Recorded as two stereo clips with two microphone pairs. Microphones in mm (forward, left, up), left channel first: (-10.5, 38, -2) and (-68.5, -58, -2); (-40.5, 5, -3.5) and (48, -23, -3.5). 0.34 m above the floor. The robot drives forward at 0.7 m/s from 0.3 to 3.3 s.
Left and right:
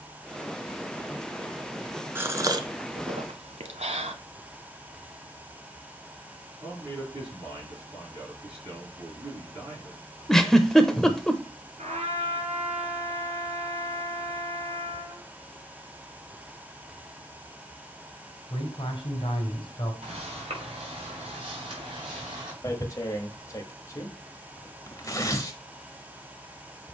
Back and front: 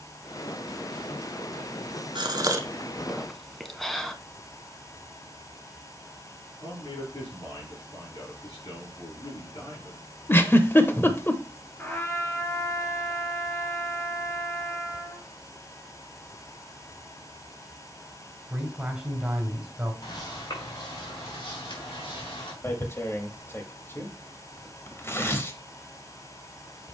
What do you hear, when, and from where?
2.1 s a gasp: 55° right, 0.9 m; by 4.1 s 110° right, 0.8 m
6.6 s a man speaking: 165° right, 5 m
10.3 s a giggle: 145° left, 0.8 m
11.8 s a trumpet: 130° right, 2.5 m
18.5 s a man speaking: 60° left, 2 m
20.0 s footsteps: 155° right, 5 m; by 22.5 s 170° right, 4.5 m
22.6 s tearing paper: 110° left, 1.1 m